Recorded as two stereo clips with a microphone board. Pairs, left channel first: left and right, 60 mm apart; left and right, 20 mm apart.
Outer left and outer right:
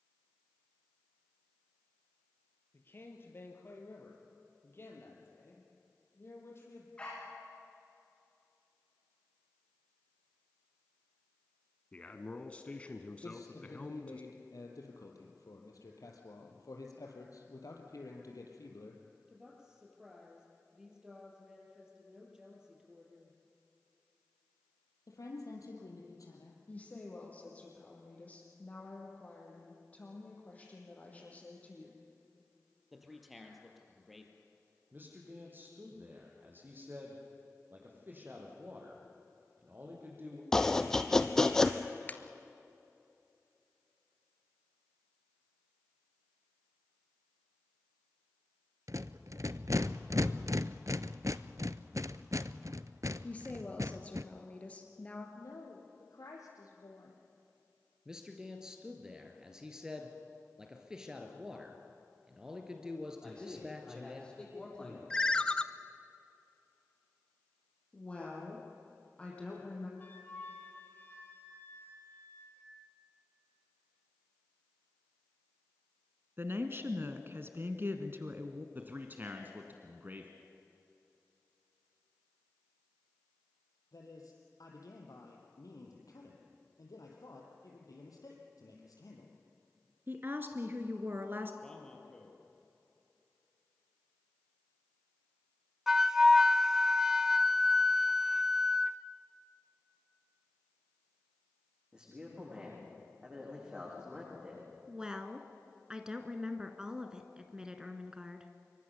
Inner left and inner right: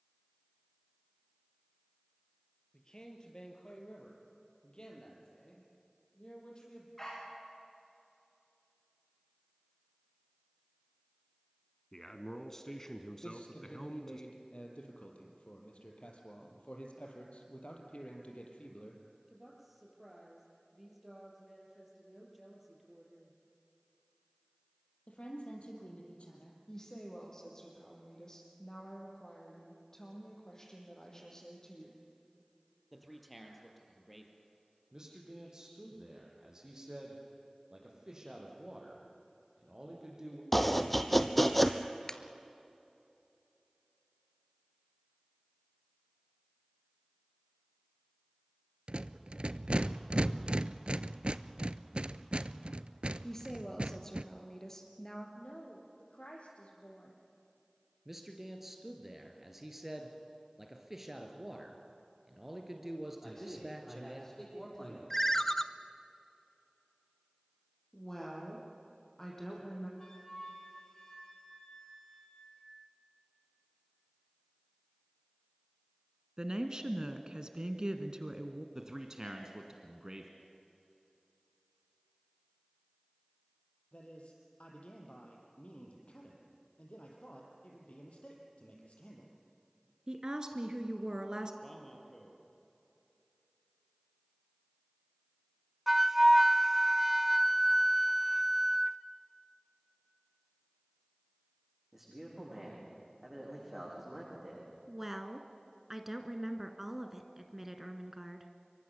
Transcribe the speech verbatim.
We came to Banquet River again that day, near which we had. The admiral stationed himself This at the had really helm to. made a difficulty for Mister Caswall, for his efforts, without appearing to get feebler. To Buck's surprise, these dogs manifested no jealousy toward him. The friends then took leave of each other. "You say well," said Sir Palomides. "Now I require you, tell me a question that I shall say to you." The three Terrans looked at him gravely. Mister Gant stood there, as he said, like a fish out of water, and all he could do. "You say well," said Sir Palomides. "Now I. No, the Christ is born." Mister Gant stood there, as he said, like a fish out of water, and all he could do was to I see. dispatch I a had man. to speak more plainly. Well, I don't remember. The name Chinook has been given to a war. The three Terrans looked at him gravely. That is, I began by meaning to cut it, and then I thought it would be a mistake to make a scandal. He asked me who you were last. Bamako. This beautiful man evidently felt as Michael did. Well, I don't remember all of it, admitted Ermengarde.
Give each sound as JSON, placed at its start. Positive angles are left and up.
{"t": 2.7, "sound": "a man speaking", "side_deg": 40, "distance_m": 3.5}
{"t": 7.0, "sound": "a dog barking", "side_deg": 20, "distance_m": 8.5}
{"t": 11.9, "sound": "a man speaking", "side_deg": 20, "distance_m": 1.3}
{"t": 13.2, "sound": "a man speaking", "side_deg": 75, "distance_m": 3.5}
{"t": 19.3, "sound": "a woman speaking", "side_deg": -10, "distance_m": 4.5}
{"t": 25.1, "sound": "a woman speaking", "side_deg": 70, "distance_m": 4.5}
{"t": 26.7, "sound": "a woman speaking", "side_deg": 25, "distance_m": 5.5}
{"t": 32.9, "sound": "a man speaking", "side_deg": -5, "distance_m": 3.5}
{"t": 34.9, "sound": "a man speaking", "side_deg": -35, "distance_m": 5.5}
{"t": 40.5, "sound": "chopping", "side_deg": 10, "distance_m": 1.1}
{"t": 42.1, "sound": "a ringtone", "side_deg": 30, "distance_m": 1.1}
{"t": 48.9, "sound": "a rattle", "side_deg": -65, "distance_m": 0.6}
{"t": 53.2, "sound": "a woman speaking", "side_deg": 25, "distance_m": 3.0}
{"t": 55.4, "sound": "a woman speaking", "side_deg": 70, "distance_m": 5.0}
{"t": 58.0, "sound": "a man speaking", "side_deg": -10, "distance_m": 3.0}
{"t": 63.2, "sound": "a man speaking", "side_deg": 10, "distance_m": 7.5}
{"t": 65.1, "sound": "a ringtone", "side_deg": 15, "distance_m": 0.8}
{"t": 67.9, "sound": "a woman speaking", "side_deg": 20, "distance_m": 5.0}
{"t": 70.0, "sound": "a flute", "side_deg": 35, "distance_m": 3.5}
{"t": 76.4, "sound": "a woman speaking", "side_deg": -40, "distance_m": 1.4}
{"t": 78.8, "sound": "a man speaking", "side_deg": -30, "distance_m": 1.6}
{"t": 83.9, "sound": "a man speaking", "side_deg": 75, "distance_m": 4.5}
{"t": 90.1, "sound": "a woman speaking", "side_deg": -35, "distance_m": 1.9}
{"t": 91.6, "sound": "a man speaking", "side_deg": 10, "distance_m": 4.5}
{"t": 95.9, "sound": "a flute", "side_deg": -5, "distance_m": 0.5}
{"t": 101.9, "sound": "a man speaking", "side_deg": -15, "distance_m": 9.5}
{"t": 104.9, "sound": "a woman speaking", "side_deg": -10, "distance_m": 1.7}